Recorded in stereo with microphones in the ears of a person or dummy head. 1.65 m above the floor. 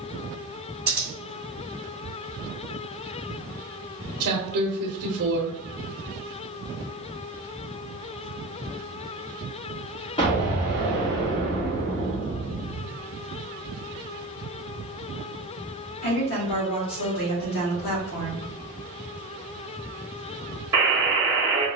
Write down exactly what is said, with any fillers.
Chapter fifty-four. Henry Dunbar walked slowly up and down the platform.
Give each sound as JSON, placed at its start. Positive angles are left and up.
{"t": 0.9, "sound": "scissors", "side_deg": -20, "distance_m": 1.5}
{"t": 4.2, "sound": "a woman speaking", "side_deg": -65, "distance_m": 0.8}
{"t": 10.2, "sound": "an explosion", "side_deg": 35, "distance_m": 1.8}
{"t": 16.0, "sound": "a woman speaking", "side_deg": 55, "distance_m": 1.5}
{"t": 20.7, "sound": "a buzzer", "side_deg": -10, "distance_m": 1.6}